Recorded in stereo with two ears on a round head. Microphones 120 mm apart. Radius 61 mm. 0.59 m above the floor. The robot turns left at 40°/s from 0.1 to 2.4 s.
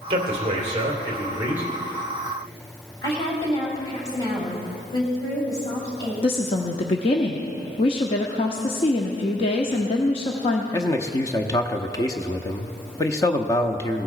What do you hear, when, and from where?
0.1 s a man speaking: 105° right, 2.5 m; by 1.7 s 170° right, 2.5 m
3.0 s a woman speaking: 30° left (ahead or behind), 3.5 m
6.2 s a woman speaking: 45° left (ahead or behind), 0.8 m
10.7 s a man speaking: 25° left (ahead or behind), 0.7 m